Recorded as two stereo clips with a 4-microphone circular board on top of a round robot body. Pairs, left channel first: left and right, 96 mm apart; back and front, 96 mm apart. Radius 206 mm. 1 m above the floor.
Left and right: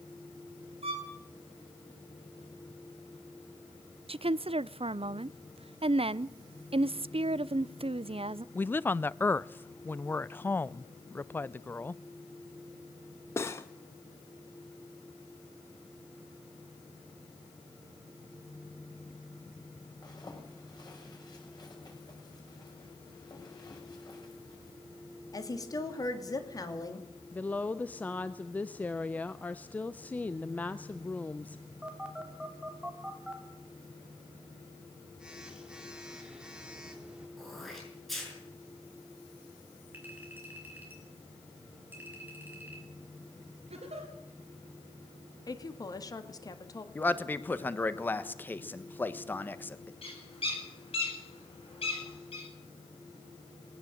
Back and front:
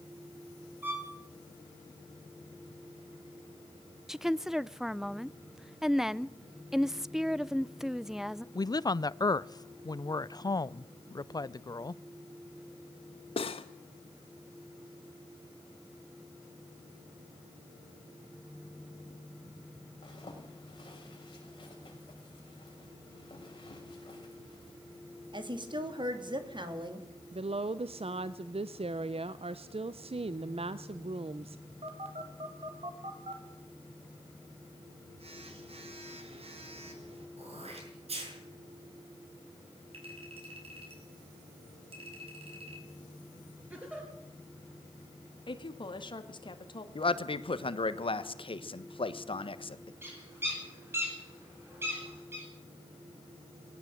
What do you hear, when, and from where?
0.8 s a violin: 70° right, 6.5 m
4.1 s a woman speaking: 85° right, 0.6 m
8.6 s a woman speaking: 150° left, 0.6 m
13.4 s cutlery clinking: 155° left, 0.6 m
20.0 s a zipper: 140° left, 6.5 m
25.3 s a woman speaking: 35° left, 3 m
27.3 s a woman speaking: 15° left, 0.6 m
31.8 s a phone buzzing: 10° right, 3.5 m
37.4 s throat clearing: straight ahead, 6.5 m
39.9 s a clink: 20° right, 6 m
43.7 s a giggle: 75° right, 3.5 m
45.5 s a woman speaking: 140° left, 1.8 m
47.0 s a man speaking: 160° left, 1.5 m
50.0 s a bird: 65° left, 9.5 m